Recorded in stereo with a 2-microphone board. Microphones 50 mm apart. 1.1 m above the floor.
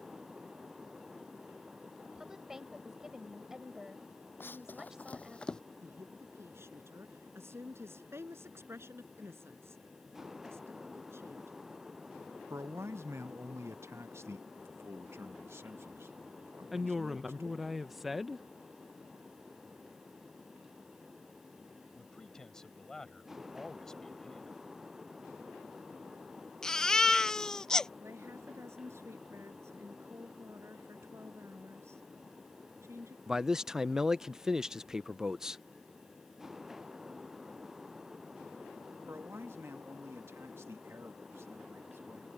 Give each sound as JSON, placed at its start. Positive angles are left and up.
{"t": 2.0, "sound": "a woman speaking", "side_deg": -10}
{"t": 4.4, "sound": "running footsteps", "side_deg": 45}
{"t": 5.8, "sound": "a woman speaking", "side_deg": -60}
{"t": 12.5, "sound": "a man speaking", "side_deg": -65}
{"t": 14.6, "sound": "a man speaking", "side_deg": -60}
{"t": 16.7, "sound": "a woman speaking", "side_deg": -5}
{"t": 22.0, "sound": "a man speaking", "side_deg": 10}
{"t": 26.6, "sound": "a baby crying", "side_deg": 15}
{"t": 28.0, "sound": "a woman speaking", "side_deg": -65}
{"t": 33.3, "sound": "a man speaking", "side_deg": -10}
{"t": 39.1, "sound": "a man speaking", "side_deg": -55}